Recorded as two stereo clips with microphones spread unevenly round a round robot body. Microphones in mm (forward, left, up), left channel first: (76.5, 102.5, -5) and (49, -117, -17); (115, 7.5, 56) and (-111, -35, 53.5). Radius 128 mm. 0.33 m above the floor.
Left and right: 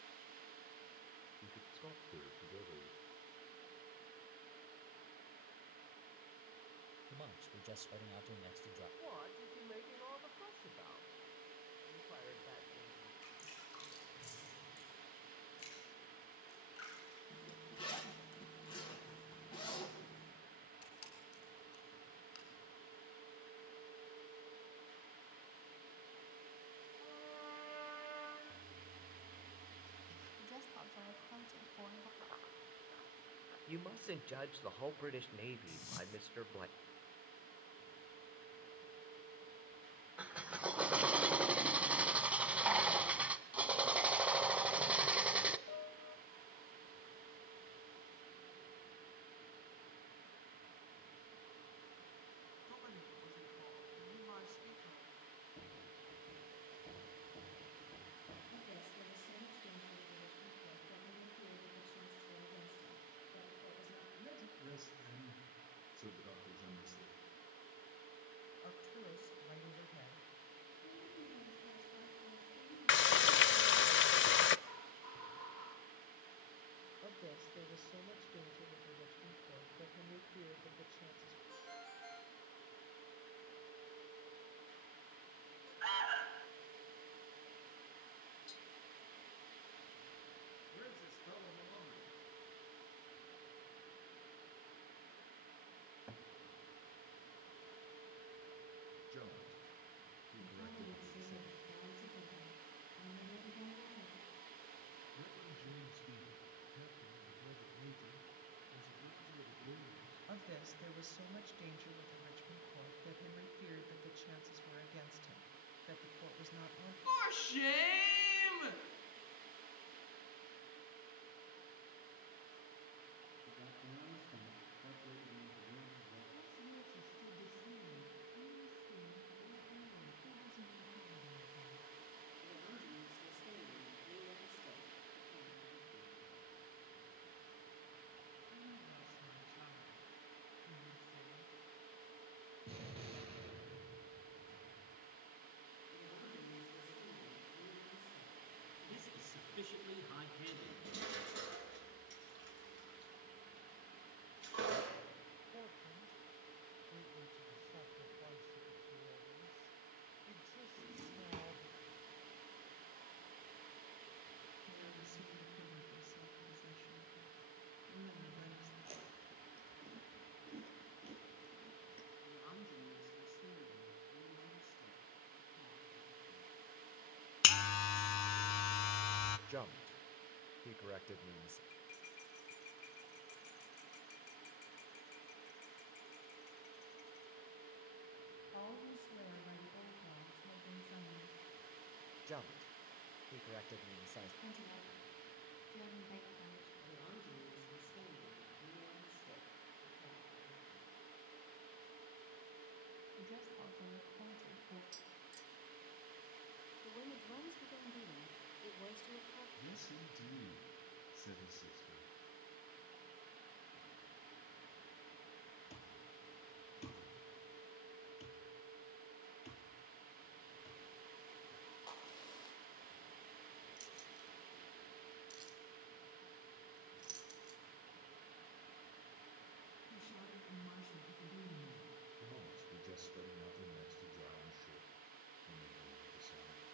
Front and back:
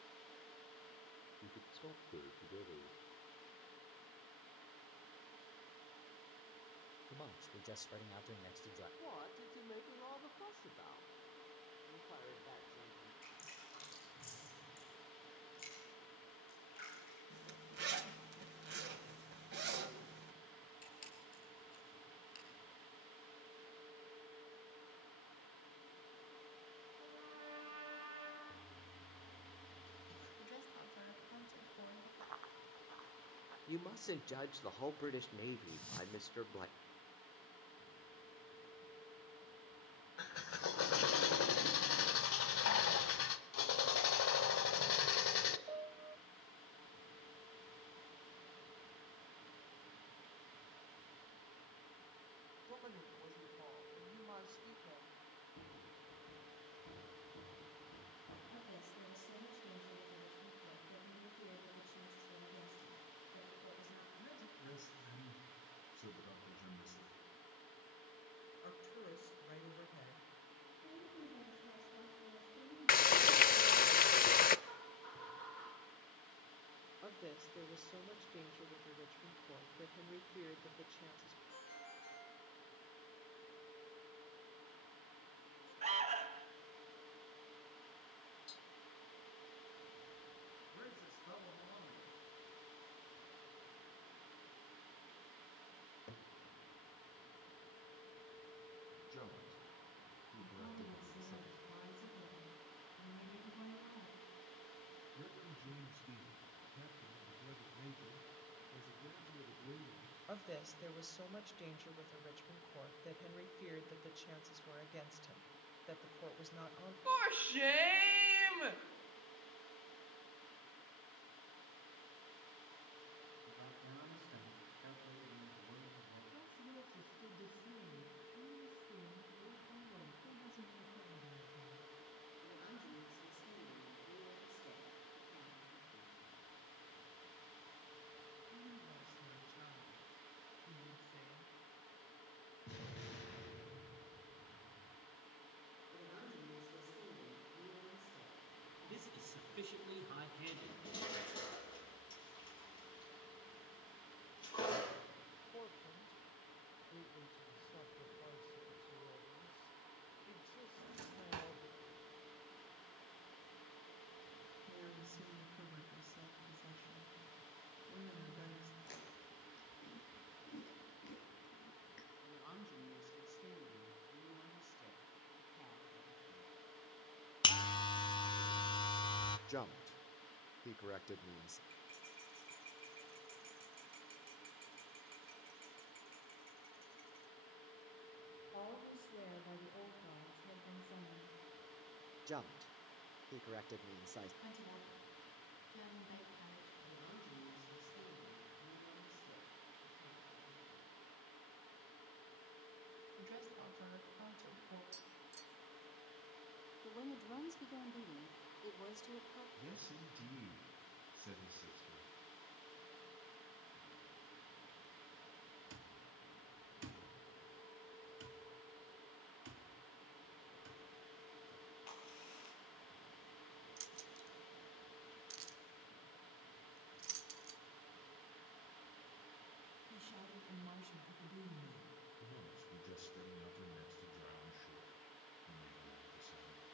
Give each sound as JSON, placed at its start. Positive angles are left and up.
{"t": 1.4, "sound": "a man speaking", "azimuth_deg": -25, "distance_m": 1.1}
{"t": 7.1, "sound": "a man speaking", "azimuth_deg": -55, "distance_m": 1.0}
{"t": 9.0, "sound": "a woman speaking", "azimuth_deg": -35, "distance_m": 1.5}
{"t": 13.2, "sound": "dripping", "azimuth_deg": 65, "distance_m": 7.5}
{"t": 17.3, "sound": "a zipper", "azimuth_deg": 155, "distance_m": 3.0}
{"t": 20.8, "sound": "a camera shutter", "azimuth_deg": 65, "distance_m": 4.5}
{"t": 27.0, "sound": "a trumpet", "azimuth_deg": -100, "distance_m": 5.5}
{"t": 28.5, "sound": "a toilet flushing", "azimuth_deg": -55, "distance_m": 2.5}
{"t": 30.4, "sound": "a woman speaking", "azimuth_deg": -25, "distance_m": 2.5}
{"t": 32.2, "sound": "running footsteps", "azimuth_deg": -175, "distance_m": 1.2}
{"t": 33.7, "sound": "a man speaking", "azimuth_deg": -35, "distance_m": 1.2}
{"t": 35.7, "sound": "a whoosh", "azimuth_deg": 95, "distance_m": 1.0}
{"t": 40.2, "sound": "a drill", "azimuth_deg": -15, "distance_m": 1.1}
{"t": 45.7, "sound": "a piano", "azimuth_deg": 125, "distance_m": 0.6}
{"t": 52.7, "sound": "a woman speaking", "azimuth_deg": -100, "distance_m": 3.0}
{"t": 55.6, "sound": "a rattle", "azimuth_deg": 15, "distance_m": 9.0}
{"t": 58.5, "sound": "a woman speaking", "azimuth_deg": 50, "distance_m": 8.0}
{"t": 64.2, "sound": "a man speaking", "azimuth_deg": -25, "distance_m": 5.0}
{"t": 68.6, "sound": "a woman speaking", "azimuth_deg": 45, "distance_m": 2.0}
{"t": 70.8, "sound": "a woman speaking", "azimuth_deg": 70, "distance_m": 8.5}
{"t": 72.9, "sound": "frying", "azimuth_deg": 55, "distance_m": 0.6}
{"t": 74.7, "sound": "laughter", "azimuth_deg": 90, "distance_m": 7.0}
{"t": 77.0, "sound": "a woman speaking", "azimuth_deg": -90, "distance_m": 1.2}
{"t": 81.5, "sound": "a ringtone", "azimuth_deg": -5, "distance_m": 8.5}
{"t": 85.8, "sound": "an alarm", "azimuth_deg": -115, "distance_m": 1.1}
{"t": 88.5, "sound": "tapping", "azimuth_deg": 55, "distance_m": 0.7}
{"t": 90.7, "sound": "a man speaking", "azimuth_deg": 50, "distance_m": 5.0}
{"t": 96.1, "sound": "a cupboard door", "azimuth_deg": -20, "distance_m": 2.0}
{"t": 99.1, "sound": "a man speaking", "azimuth_deg": -60, "distance_m": 4.5}
{"t": 100.4, "sound": "a woman speaking", "azimuth_deg": 25, "distance_m": 5.5}
{"t": 105.2, "sound": "a man speaking", "azimuth_deg": -90, "distance_m": 5.0}
{"t": 110.3, "sound": "a woman speaking", "azimuth_deg": -80, "distance_m": 2.0}
{"t": 117.0, "sound": "a shout", "azimuth_deg": 110, "distance_m": 3.0}
{"t": 123.5, "sound": "a man speaking", "azimuth_deg": -160, "distance_m": 3.0}
{"t": 126.3, "sound": "a woman speaking", "azimuth_deg": 105, "distance_m": 5.0}
{"t": 130.2, "sound": "a woman speaking", "azimuth_deg": -70, "distance_m": 4.0}
{"t": 132.4, "sound": "a woman speaking", "azimuth_deg": -40, "distance_m": 8.0}
{"t": 138.5, "sound": "a woman speaking", "azimuth_deg": -120, "distance_m": 5.5}
{"t": 142.7, "sound": "an explosion", "azimuth_deg": -35, "distance_m": 6.5}
{"t": 145.9, "sound": "a woman speaking", "azimuth_deg": 110, "distance_m": 8.0}
{"t": 148.9, "sound": "a man speaking", "azimuth_deg": -125, "distance_m": 4.5}
{"t": 150.5, "sound": "cutlery clinking", "azimuth_deg": -60, "distance_m": 6.0}
{"t": 155.5, "sound": "a man speaking", "azimuth_deg": -50, "distance_m": 1.5}
{"t": 160.8, "sound": "a drawer", "azimuth_deg": -160, "distance_m": 1.3}
{"t": 164.7, "sound": "a woman speaking", "azimuth_deg": -90, "distance_m": 5.0}
{"t": 168.8, "sound": "chewing", "azimuth_deg": -35, "distance_m": 5.0}
{"t": 172.2, "sound": "a woman speaking", "azimuth_deg": 100, "distance_m": 4.0}
{"t": 177.4, "sound": "a buzzer", "azimuth_deg": 80, "distance_m": 0.8}
{"t": 179.5, "sound": "a man speaking", "azimuth_deg": -45, "distance_m": 0.9}
{"t": 181.7, "sound": "cutlery clinking", "azimuth_deg": 125, "distance_m": 2.0}
{"t": 188.5, "sound": "a woman speaking", "azimuth_deg": 60, "distance_m": 2.0}
{"t": 192.3, "sound": "a man speaking", "azimuth_deg": -135, "distance_m": 0.9}
{"t": 194.4, "sound": "a woman speaking", "azimuth_deg": 40, "distance_m": 3.5}
{"t": 196.8, "sound": "a woman speaking", "azimuth_deg": 15, "distance_m": 9.0}
{"t": 203.2, "sound": "a woman speaking", "azimuth_deg": -155, "distance_m": 2.5}
{"t": 204.9, "sound": "tapping", "azimuth_deg": -105, "distance_m": 2.5}
{"t": 206.8, "sound": "a woman speaking", "azimuth_deg": 55, "distance_m": 1.3}
{"t": 209.6, "sound": "a man speaking", "azimuth_deg": 105, "distance_m": 3.5}
{"t": 215.7, "sound": "an alarm clock", "azimuth_deg": 150, "distance_m": 3.5}
{"t": 221.9, "sound": "a crack", "azimuth_deg": 10, "distance_m": 5.5}
{"t": 223.8, "sound": "keys jangling", "azimuth_deg": -165, "distance_m": 1.5}
{"t": 229.9, "sound": "a woman speaking", "azimuth_deg": 125, "distance_m": 3.5}
{"t": 232.2, "sound": "a man speaking", "azimuth_deg": -25, "distance_m": 6.5}